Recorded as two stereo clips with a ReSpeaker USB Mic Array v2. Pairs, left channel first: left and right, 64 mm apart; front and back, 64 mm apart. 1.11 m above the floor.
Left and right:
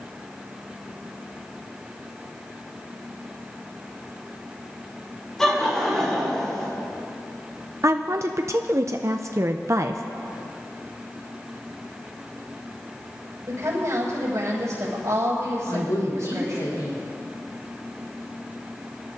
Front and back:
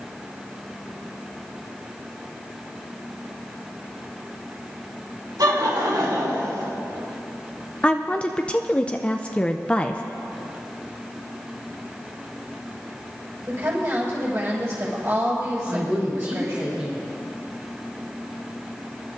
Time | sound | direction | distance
5.4 | laughter | 175° left | 3 m
7.8 | a woman speaking | 65° right | 0.5 m
13.5 | a woman speaking | 130° right | 6.5 m
15.7 | a woman speaking | 105° left | 4 m